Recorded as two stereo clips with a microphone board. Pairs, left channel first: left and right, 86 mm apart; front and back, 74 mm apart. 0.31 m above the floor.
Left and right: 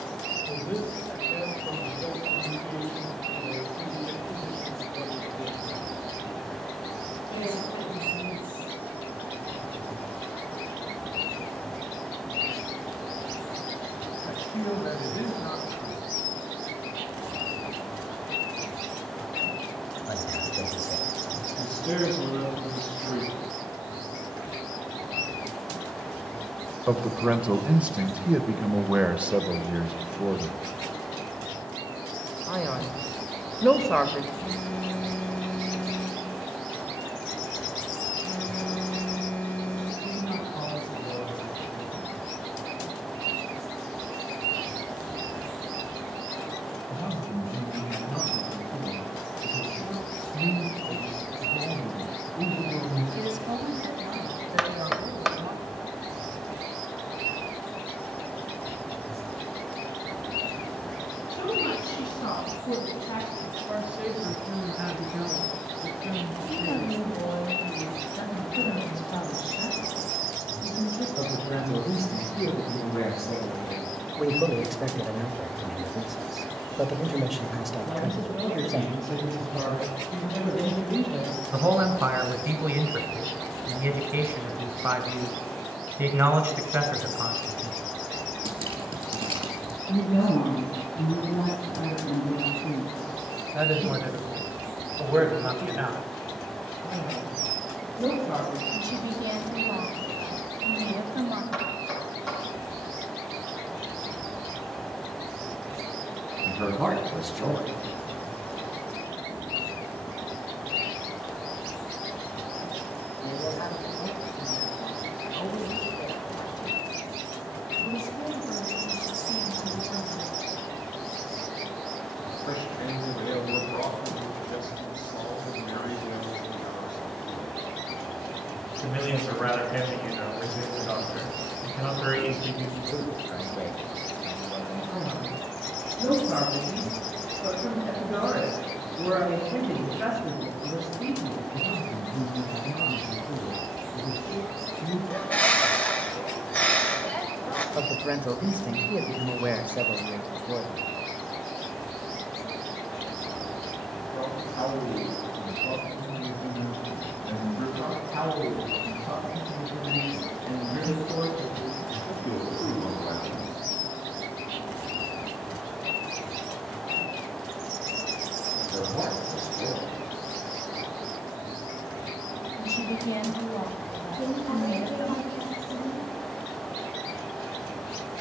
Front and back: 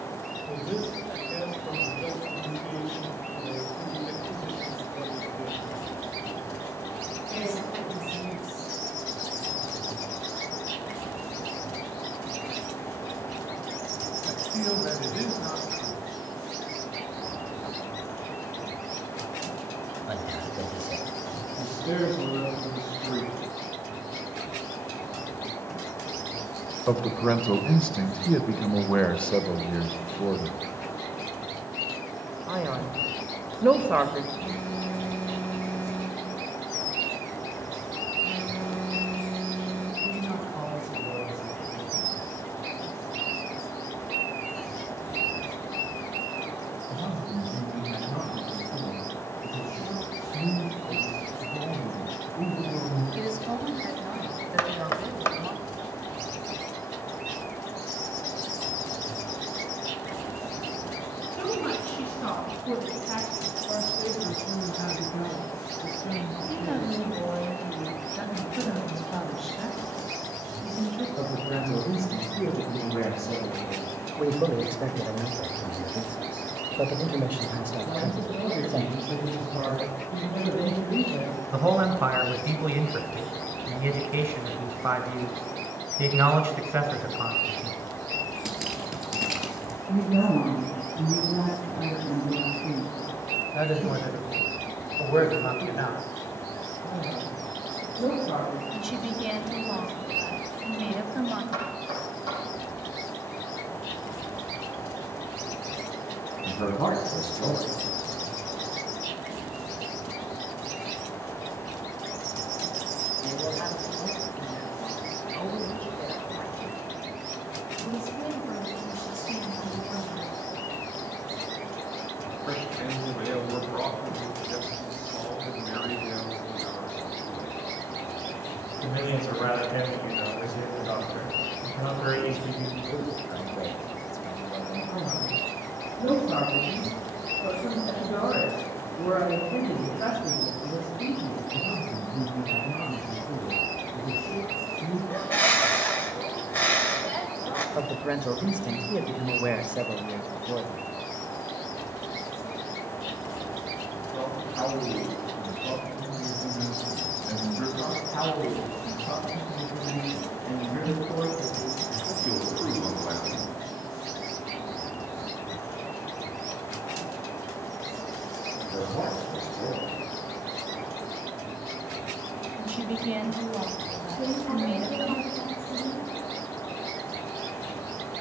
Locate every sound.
0.5 s a man speaking: 70° left, 1.4 m
7.3 s a woman speaking: 85° left, 7.5 m
14.3 s a man speaking: 65° left, 1.8 m
20.1 s a man speaking: 120° left, 1.5 m
21.6 s a man speaking: 10° left, 8.5 m
26.9 s a man speaking: 45° right, 0.9 m
32.5 s a man speaking: 170° left, 0.9 m
34.4 s a phone buzzing: 35° left, 1.5 m
40.0 s a man speaking: 100° left, 2.5 m
46.9 s a man speaking: 20° left, 1.9 m
53.1 s a woman speaking: 115° right, 1.9 m
54.6 s knocking: 5° right, 0.8 m
61.3 s a woman speaking: 65° left, 3 m
63.7 s a woman speaking: 15° right, 3.5 m
66.5 s a woman speaking: 85° left, 1.7 m
71.2 s a man speaking: 40° left, 5 m
74.2 s a man speaking: 170° right, 0.9 m
77.9 s a man speaking: 5° left, 7 m
81.5 s a man speaking: 140° right, 1.7 m
88.5 s dripping: 95° right, 1.7 m
89.9 s a woman speaking: 105° left, 3.5 m
93.5 s a woman speaking: 25° right, 2.0 m
96.8 s a man speaking: 5° left, 6.5 m
98.7 s a woman speaking: 100° right, 1.6 m
101.5 s knocking: 5° left, 8.5 m
106.4 s a man speaking: 5° right, 2.5 m
113.2 s a man speaking: 65° left, 1.9 m
117.8 s a woman speaking: 55° left, 4 m
122.5 s a man speaking: 70° left, 2.5 m
128.8 s a man speaking: 10° left, 4.5 m
132.9 s a man speaking: 25° left, 1.6 m
134.8 s a man speaking: 5° right, 5 m
141.5 s a man speaking: 95° left, 5.5 m
145.1 s a bird: 35° left, 1.3 m
147.8 s a man speaking: 130° right, 0.9 m
154.1 s a man speaking: 65° left, 5.5 m
157.8 s a man speaking: 45° right, 2.5 m
161.9 s a man speaking: 70° left, 4.5 m
168.6 s a man speaking: 30° right, 5.5 m
172.6 s a woman speaking: 120° left, 1.8 m
174.1 s a woman speaking: 55° left, 3 m